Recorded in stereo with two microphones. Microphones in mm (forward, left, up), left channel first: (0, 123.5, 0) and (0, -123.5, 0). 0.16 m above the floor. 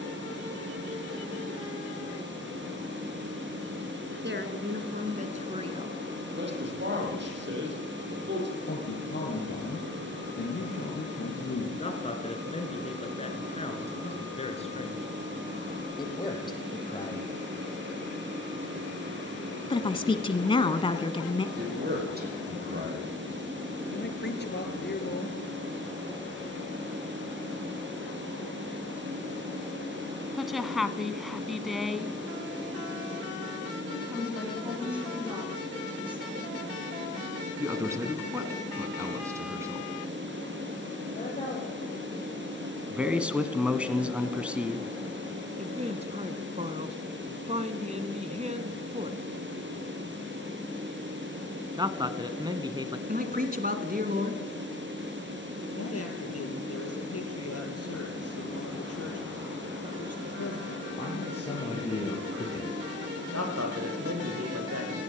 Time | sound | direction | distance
4.2 | a woman speaking | 45° right (ahead or behind) | 2.5 m
6.3 | a man speaking | 45° right (ahead or behind) | 7 m
8.7 | a man speaking | 45° left (ahead or behind) | 4 m
11.8 | a man speaking | 25° left (ahead or behind) | 2.5 m
16.0 | a man speaking | 15° left (ahead or behind) | 5.5 m
19.7 | a woman speaking | 20° left (ahead or behind) | 1.1 m
21.6 | a man speaking | 40° right (ahead or behind) | 6.5 m
23.9 | a man speaking | 45° left (ahead or behind) | 3 m
30.3 | a woman speaking | centre (ahead or behind) | 1.0 m
33.9 | a woman speaking | 5° right (ahead or behind) | 9.5 m
37.6 | a man speaking | 10° right (ahead or behind) | 1.9 m
41.1 | a woman speaking | 25° left (ahead or behind) | 6.5 m
42.9 | a man speaking | 5° right (ahead or behind) | 1.4 m
45.6 | a man speaking | 25° right (ahead or behind) | 1.3 m
51.8 | a man speaking | 15° right (ahead or behind) | 1.1 m
53.1 | a man speaking | 35° right (ahead or behind) | 1.7 m
55.7 | a man speaking | 70° left (ahead or behind) | 4 m
61.0 | a man speaking | 25° left (ahead or behind) | 4.5 m
63.3 | a man speaking | 75° right (ahead or behind) | 5 m